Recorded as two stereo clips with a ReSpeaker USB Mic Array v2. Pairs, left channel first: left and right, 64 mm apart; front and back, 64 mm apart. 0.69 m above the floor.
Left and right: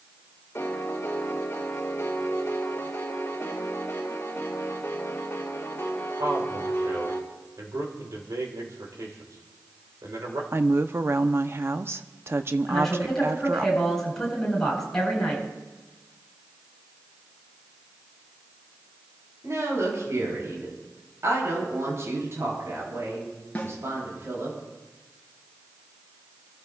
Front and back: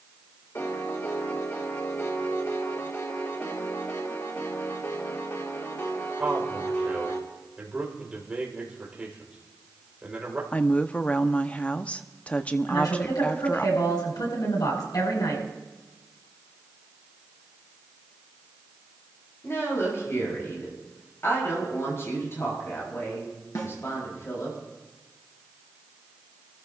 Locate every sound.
0.6 s a piano: 40° left, 3.5 m
6.2 s a man speaking: 110° right, 3 m
10.5 s a woman speaking: 65° right, 0.7 m
12.7 s a woman speaking: 5° left, 9.5 m
19.4 s a woman speaking: 50° right, 6.5 m
23.6 s a snare drum: 25° left, 3 m